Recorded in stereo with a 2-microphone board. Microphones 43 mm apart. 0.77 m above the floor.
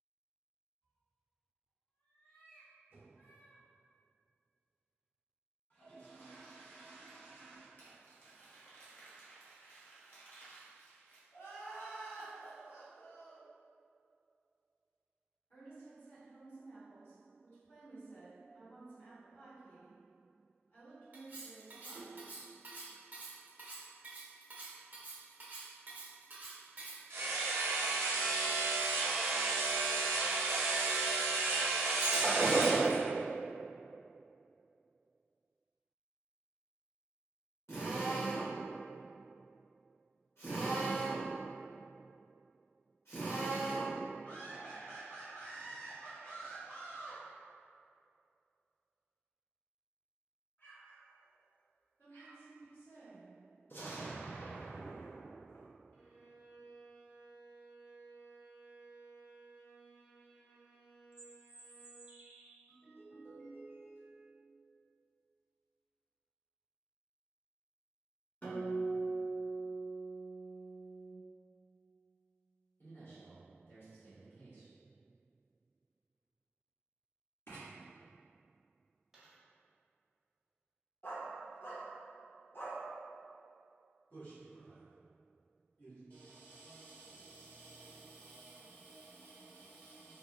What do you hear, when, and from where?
0.8 s a cat meowing: 50° left (ahead or behind), 1.0 m
2.9 s a whoosh: 30° right (ahead or behind), 1.0 m
5.7 s a toilet flushing: 45° left (ahead or behind), 1.0 m
7.8 s crumpling: 50° left (ahead or behind), 0.9 m
11.3 s crying: 85° left, 0.7 m
15.5 s a woman speaking: 55° left (ahead or behind), 1.8 m
21.1 s cutlery clinking: 45° right (ahead or behind), 0.5 m
27.1 s hammering: 75° right (ahead or behind), 0.5 m
32.0 s breaking glass: 25° right (ahead or behind), 0.7 m
37.7 s a drill: 80° left, 1.1 m
44.2 s laughter: 40° left (ahead or behind), 1.4 m
50.6 s an explosion: 45° left (ahead or behind), 1.5 m
52.0 s a woman speaking: 60° left (ahead or behind), 2.0 m
53.7 s an explosion: 50° left (ahead or behind), 0.5 m
55.9 s a violin: 45° left (ahead or behind), 0.9 m
61.1 s a bird: 15° right (ahead or behind), 0.7 m
62.7 s a ringtone: 45° left (ahead or behind), 1.4 m
68.4 s a guitar: 35° left (ahead or behind), 1.4 m
72.8 s a man speaking: 60° left (ahead or behind), 1.4 m
77.5 s writing: 70° left (ahead or behind), 1.7 m
79.1 s a dropped coin: 5° right (ahead or behind), 1.3 m
81.0 s a dog barking: 55° left (ahead or behind), 0.5 m
84.1 s a man speaking: 50° left (ahead or behind), 1.6 m
86.1 s a cupboard door: 50° left (ahead or behind), 1.7 m